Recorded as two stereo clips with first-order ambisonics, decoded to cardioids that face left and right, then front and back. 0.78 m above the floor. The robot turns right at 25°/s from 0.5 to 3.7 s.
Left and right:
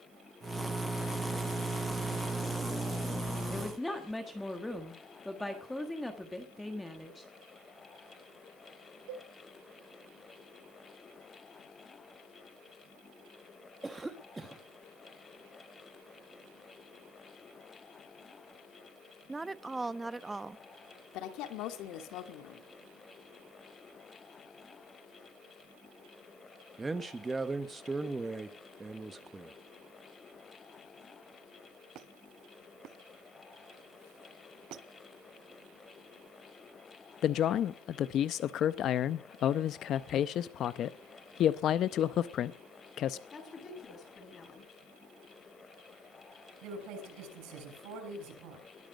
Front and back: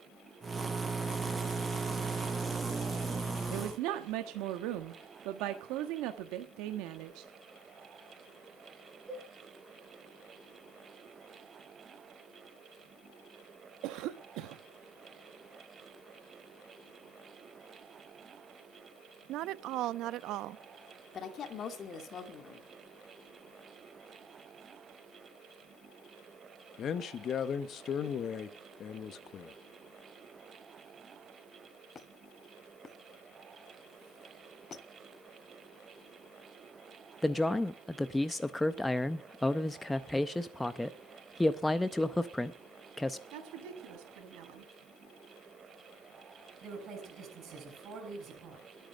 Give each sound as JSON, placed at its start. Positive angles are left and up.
{"t": 3.5, "sound": "a woman speaking", "azimuth_deg": 170, "distance_m": 1.3}
{"t": 9.1, "sound": "a cowbell", "azimuth_deg": -100, "distance_m": 5.5}
{"t": 13.8, "sound": "a cough", "azimuth_deg": -170, "distance_m": 1.0}
{"t": 19.3, "sound": "a woman speaking", "azimuth_deg": -170, "distance_m": 0.5}
{"t": 21.1, "sound": "a woman speaking", "azimuth_deg": 60, "distance_m": 2.0}
{"t": 26.8, "sound": "a man speaking", "azimuth_deg": -20, "distance_m": 1.0}
{"t": 31.9, "sound": "a squeak", "azimuth_deg": -65, "distance_m": 0.8}
{"t": 37.2, "sound": "a man speaking", "azimuth_deg": 80, "distance_m": 0.5}
{"t": 43.3, "sound": "a woman speaking", "azimuth_deg": 160, "distance_m": 5.0}
{"t": 46.6, "sound": "a woman speaking", "azimuth_deg": -120, "distance_m": 6.5}